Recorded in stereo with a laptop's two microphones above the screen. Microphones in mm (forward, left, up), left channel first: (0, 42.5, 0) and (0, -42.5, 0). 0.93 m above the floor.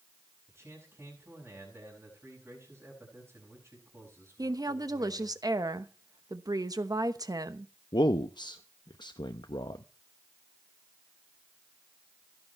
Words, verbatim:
The chant came to an end, and the three gracious epithets in which it closes. He inhaled the delicious air. The breeze revived him. Wolves! Exclaimed Rod.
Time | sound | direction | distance
0.5 | a man speaking | 35° right (ahead or behind) | 4.5 m
4.4 | a woman speaking | 50° right (ahead or behind) | 0.9 m
7.9 | a man speaking | 65° left (ahead or behind) | 0.7 m